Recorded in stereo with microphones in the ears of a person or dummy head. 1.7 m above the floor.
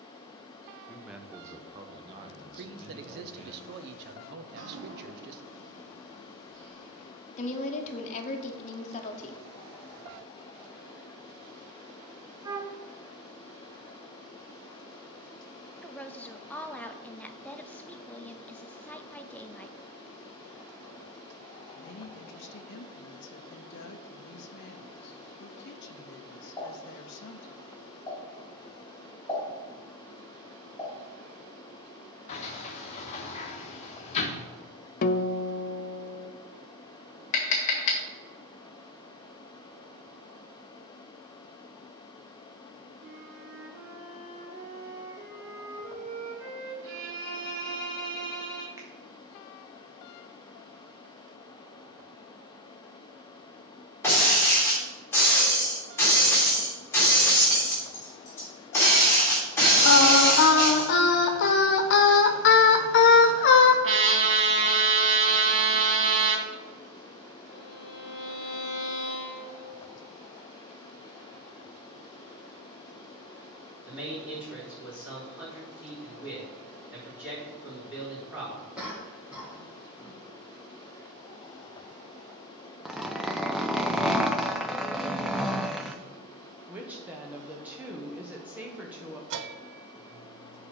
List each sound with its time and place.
0.9 s a man speaking: 5° left (ahead or behind), 0.6 m; by 3.5 s 35° right (ahead or behind), 2.0 m
2.5 s a man speaking: 55° right (ahead or behind), 0.7 m
4.4 s dripping: 60° right (ahead or behind), 1.8 m
7.4 s a woman speaking: 40° left (ahead or behind), 0.9 m
12.4 s a flute: 20° right (ahead or behind), 0.8 m
15.8 s a woman speaking: 10° left (ahead or behind), 0.7 m
21.8 s a woman speaking: 60° left (ahead or behind), 0.7 m
26.6 s a pop: 15° left (ahead or behind), 4 m
32.3 s a sliding door: 40° left (ahead or behind), 1.0 m
35.0 s a guitar: 45° left (ahead or behind), 0.5 m
37.3 s tapping: 40° left (ahead or behind), 0.8 m
43.0 s a flute: 50° right (ahead or behind), 2 m
46.8 s a violin: 75° right (ahead or behind), 2 m
48.8 s a finger snap: 15° right (ahead or behind), 1.3 m
54.0 s breaking glass: 10° left (ahead or behind), 3.5 m
59.9 s singing: 65° left (ahead or behind), 1.0 m
63.8 s a trumpet: 35° right (ahead or behind), 2.5 m
67.5 s a violin: 50° left (ahead or behind), 1.2 m
73.9 s a man speaking: 10° right (ahead or behind), 4.5 m
78.8 s a cough: 5° right (ahead or behind), 2 m
82.8 s a zipper: centre (ahead or behind), 0.6 m
86.7 s a woman speaking: 10° right (ahead or behind), 1.3 m
89.3 s a bell: 60° right (ahead or behind), 0.6 m